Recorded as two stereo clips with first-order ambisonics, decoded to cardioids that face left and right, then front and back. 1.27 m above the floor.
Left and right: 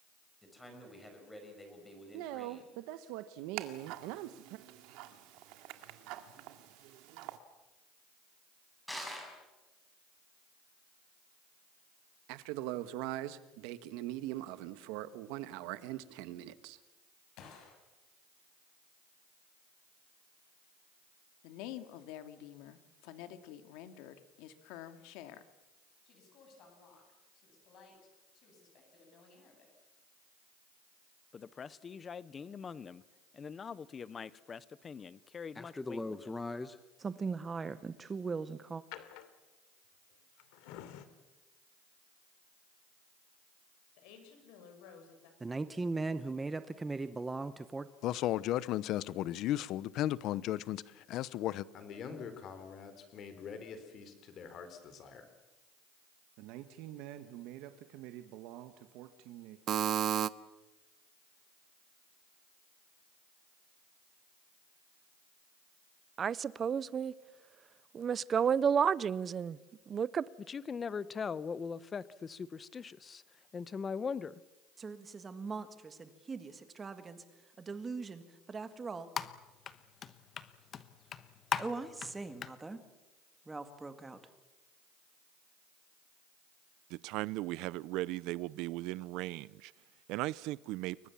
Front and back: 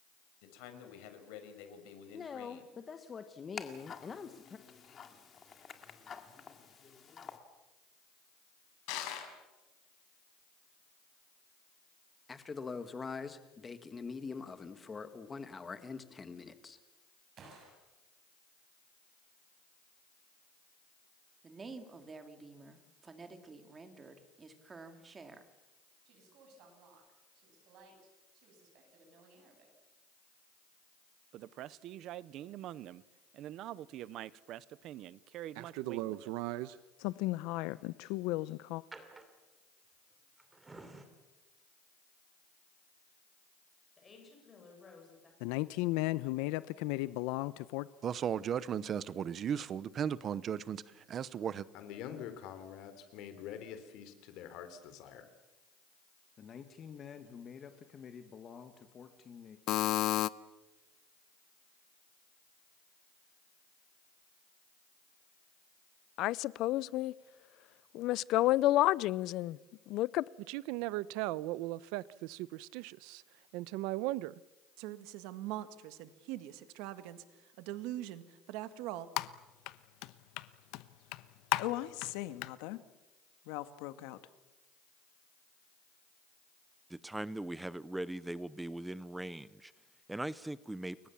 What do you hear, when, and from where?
0.4 s a man speaking: 5° left, 5.5 m
2.1 s a woman speaking: 70° right, 1.1 m
3.6 s ticking: 65° right, 2.0 m
8.9 s crushing: 5° left, 5.5 m
12.3 s a man speaking: 75° right, 1.6 m
17.4 s a gunshot: 125° left, 7 m
21.4 s a woman speaking: 110° left, 2.5 m
26.1 s a woman speaking: 140° left, 9.5 m
31.3 s a man speaking: 155° left, 0.7 m
35.5 s a man speaking: 170° left, 0.7 m
37.0 s a woman speaking: 15° right, 0.7 m
38.9 s a drawer: 105° left, 2.5 m
44.0 s a woman speaking: 75° left, 7.5 m
45.4 s a man speaking: 10° right, 0.7 m
48.0 s a man speaking: 125° left, 0.8 m
51.7 s a man speaking: 35° left, 4 m
56.4 s a man speaking: 65° right, 1.6 m
59.7 s a buzzer: 40° right, 0.7 m
66.2 s a woman speaking: 30° right, 0.6 m
70.4 s a woman speaking: 160° left, 0.7 m
74.8 s a woman speaking: 165° right, 1.7 m
79.2 s typing on a keyboard: 30° left, 1.1 m
81.6 s a woman speaking: 10° right, 1.7 m
86.9 s a man speaking: 100° right, 0.5 m